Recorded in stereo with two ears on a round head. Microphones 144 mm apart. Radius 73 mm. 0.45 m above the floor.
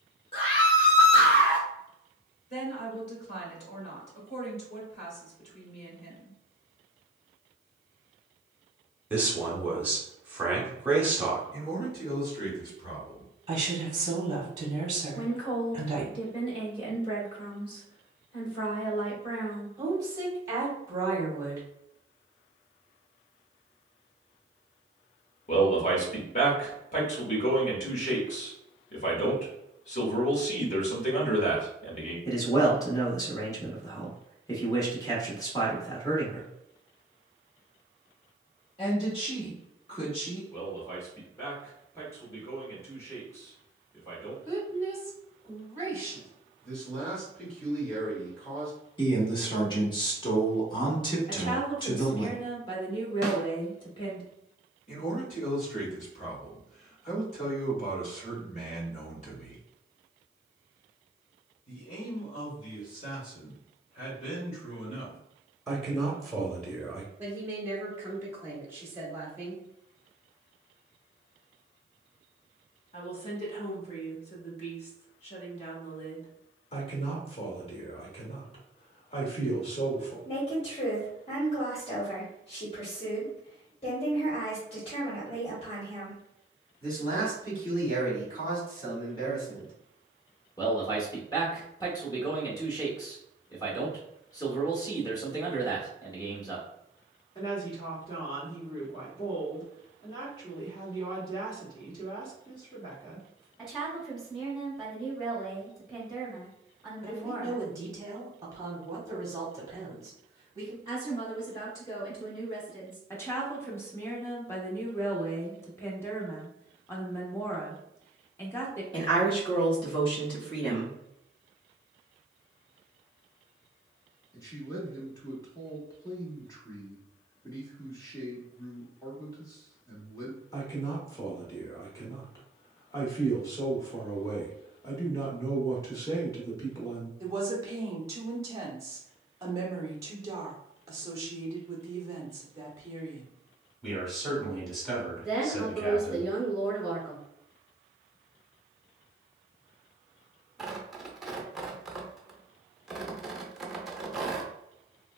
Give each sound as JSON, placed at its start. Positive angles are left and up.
{"t": 0.3, "sound": "a scream", "side_deg": 35, "distance_m": 1.0}
{"t": 2.5, "sound": "a woman speaking", "side_deg": 50, "distance_m": 1.7}
{"t": 9.1, "sound": "a man speaking", "side_deg": -10, "distance_m": 1.0}
{"t": 11.5, "sound": "a man speaking", "side_deg": 30, "distance_m": 1.7}
{"t": 13.5, "sound": "a woman speaking", "side_deg": -25, "distance_m": 1.4}
{"t": 15.2, "sound": "a woman speaking", "side_deg": 35, "distance_m": 1.1}
{"t": 19.8, "sound": "a woman speaking", "side_deg": -20, "distance_m": 1.3}
{"t": 25.5, "sound": "a man speaking", "side_deg": 50, "distance_m": 1.2}
{"t": 32.2, "sound": "a man speaking", "side_deg": 25, "distance_m": 0.9}
{"t": 38.8, "sound": "a woman speaking", "side_deg": 30, "distance_m": 1.2}
{"t": 40.5, "sound": "a man speaking", "side_deg": 20, "distance_m": 1.4}
{"t": 44.5, "sound": "a woman speaking", "side_deg": 20, "distance_m": 1.5}
{"t": 46.6, "sound": "a man speaking", "side_deg": 5, "distance_m": 1.5}
{"t": 49.0, "sound": "a man speaking", "side_deg": 30, "distance_m": 0.9}
{"t": 51.3, "sound": "a woman speaking", "side_deg": 30, "distance_m": 1.0}
{"t": 53.2, "sound": "a snare drum", "side_deg": 75, "distance_m": 1.3}
{"t": 54.9, "sound": "a man speaking", "side_deg": 50, "distance_m": 1.9}
{"t": 61.7, "sound": "a man speaking", "side_deg": 45, "distance_m": 1.8}
{"t": 65.7, "sound": "a man speaking", "side_deg": 0, "distance_m": 0.8}
{"t": 67.2, "sound": "a woman speaking", "side_deg": -15, "distance_m": 0.9}
{"t": 72.9, "sound": "a woman speaking", "side_deg": 45, "distance_m": 1.2}
{"t": 76.7, "sound": "a man speaking", "side_deg": 35, "distance_m": 1.2}
{"t": 80.2, "sound": "a woman speaking", "side_deg": 40, "distance_m": 1.5}
{"t": 86.8, "sound": "a man speaking", "side_deg": 30, "distance_m": 1.5}
{"t": 90.6, "sound": "a man speaking", "side_deg": 25, "distance_m": 0.9}
{"t": 97.3, "sound": "a woman speaking", "side_deg": 30, "distance_m": 1.4}
{"t": 103.6, "sound": "a woman speaking", "side_deg": 0, "distance_m": 1.2}
{"t": 107.0, "sound": "a man speaking", "side_deg": -20, "distance_m": 1.5}
{"t": 110.8, "sound": "a woman speaking", "side_deg": 20, "distance_m": 1.1}
{"t": 113.1, "sound": "a woman speaking", "side_deg": 15, "distance_m": 0.7}
{"t": 118.9, "sound": "a woman speaking", "side_deg": 35, "distance_m": 2.0}
{"t": 124.3, "sound": "a man speaking", "side_deg": 20, "distance_m": 1.0}
{"t": 130.5, "sound": "a man speaking", "side_deg": 20, "distance_m": 0.9}
{"t": 137.2, "sound": "a woman speaking", "side_deg": -20, "distance_m": 0.8}
{"t": 143.8, "sound": "a man speaking", "side_deg": 0, "distance_m": 1.2}
{"t": 145.2, "sound": "a woman speaking", "side_deg": -5, "distance_m": 1.3}
{"t": 150.6, "sound": "tearing paper", "side_deg": 0, "distance_m": 0.6}